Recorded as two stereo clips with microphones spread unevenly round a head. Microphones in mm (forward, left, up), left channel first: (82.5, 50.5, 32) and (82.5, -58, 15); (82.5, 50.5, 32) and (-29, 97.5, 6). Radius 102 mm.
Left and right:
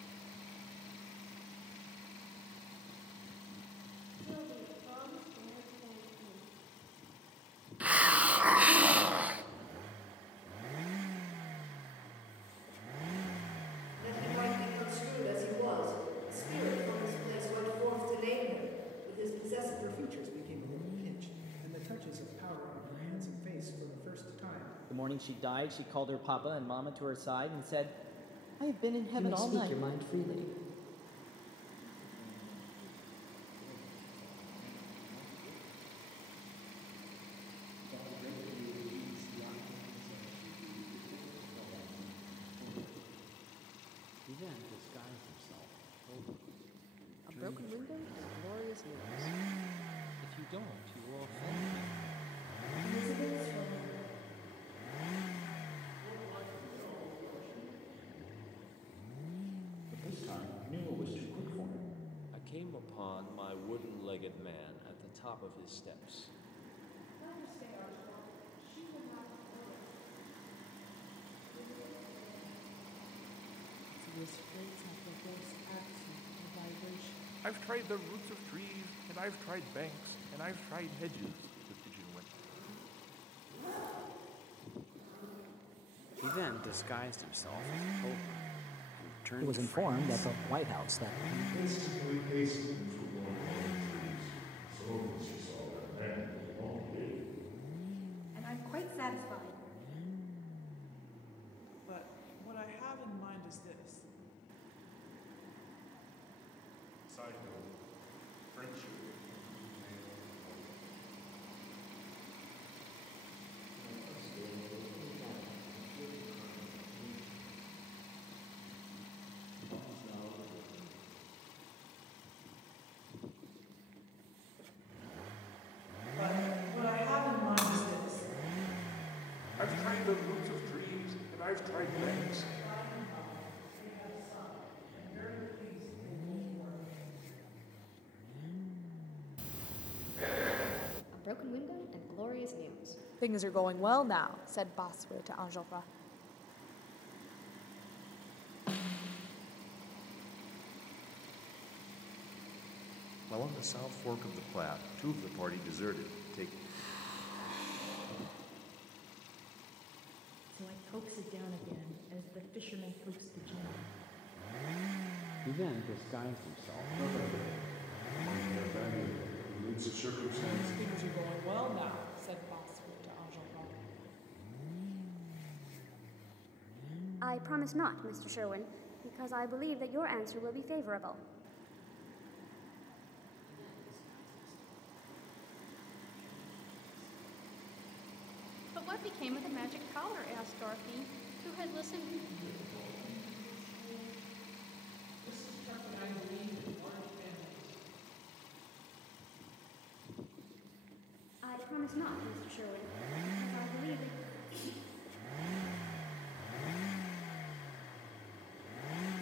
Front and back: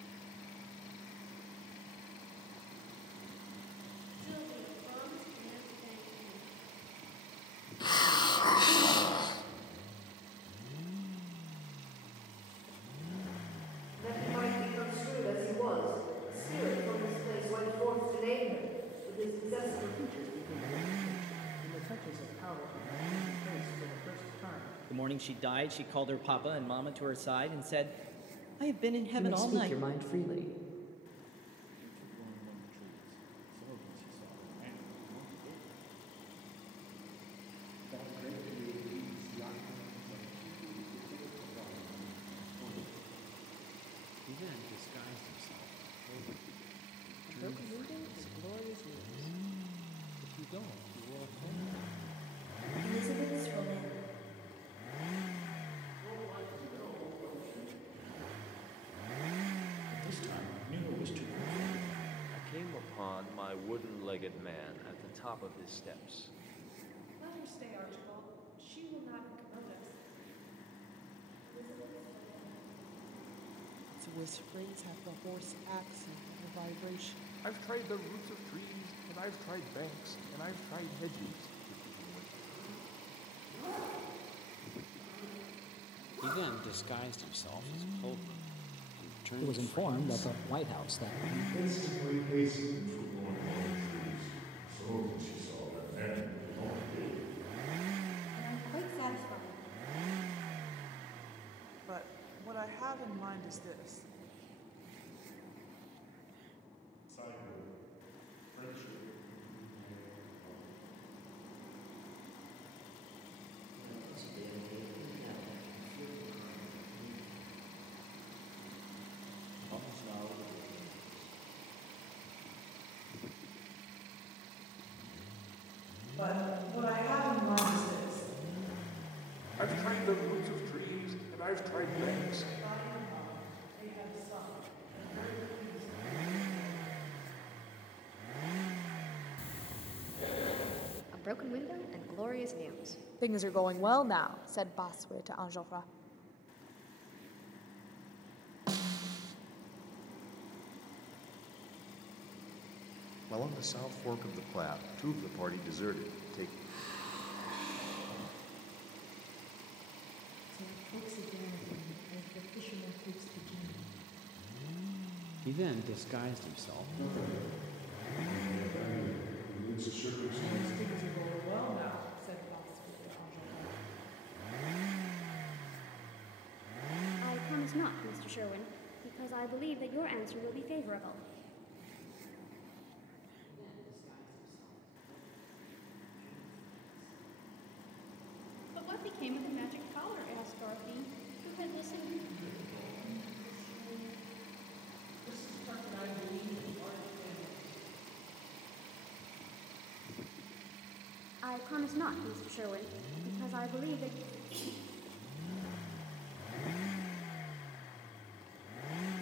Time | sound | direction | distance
4.2 | a woman speaking | 160° right | 2 m
7.8 | a hiss | 10° right | 0.8 m
14.0 | a woman speaking | 105° right | 5.5 m
19.8 | a man speaking | 115° right | 2.5 m
24.9 | a man speaking | 155° right | 0.5 m
29.2 | a man speaking | 40° left | 2.0 m
31.8 | a man speaking | 140° left | 1.3 m
37.8 | a man speaking | 120° right | 4 m
44.3 | a man speaking | straight behind | 0.9 m
47.3 | a woman speaking | 40° right | 0.8 m
50.2 | a man speaking | 60° right | 0.6 m
52.8 | a woman speaking | 130° left | 3.5 m
56.0 | a man speaking | 115° right | 7.5 m
59.9 | a man speaking | 170° left | 3 m
62.3 | a man speaking | 55° left | 1.3 m
67.2 | a woman speaking | 145° left | 3.5 m
71.5 | a woman speaking | 120° left | 8.5 m
73.9 | a woman speaking | 120° left | 0.9 m
77.4 | a man speaking | 20° right | 0.6 m
82.3 | a zipper | 130° right | 4 m
86.2 | a man speaking | 20° left | 0.8 m
89.4 | a man speaking | 25° right | 0.6 m
91.3 | a man speaking | 125° right | 6.5 m
92.7 | a man speaking | 160° right | 8.5 m
98.3 | a woman speaking | 20° left | 4 m
101.9 | a woman speaking | 95° left | 1.8 m
107.1 | a man speaking | straight ahead | 7 m
113.8 | a man speaking | 170° right | 4.5 m
119.7 | a man speaking | 120° left | 1.9 m
126.2 | a woman speaking | 80° right | 7.5 m
127.6 | breaking glass | straight ahead | 6.5 m
129.6 | a man speaking | 35° left | 4 m
132.6 | a woman speaking | 130° left | 10 m
139.4 | breathing | 5° right | 0.5 m
141.1 | a woman speaking | 60° left | 2 m
143.2 | a woman speaking | 35° left | 0.6 m
148.7 | a snare drum | 120° left | 0.7 m
153.3 | a man speaking | 30° left | 1.2 m
156.6 | a hiss | 125° right | 9 m
160.5 | a woman speaking | 15° right | 1.8 m
165.4 | a man speaking | 170° left | 0.6 m
167.0 | a man speaking | 25° right | 3.5 m
170.8 | a woman speaking | 65° right | 2.5 m
177.2 | a woman speaking | 25° right | 0.9 m
183.4 | a man speaking | 90° right | 6 m
188.8 | a woman speaking | 5° right | 2 m
192.2 | a man speaking | 165° left | 9 m
195.2 | a woman speaking | 130° right | 7.5 m
201.4 | a woman speaking | 90° left | 1.4 m
204.3 | a sneeze | 125° left | 9.5 m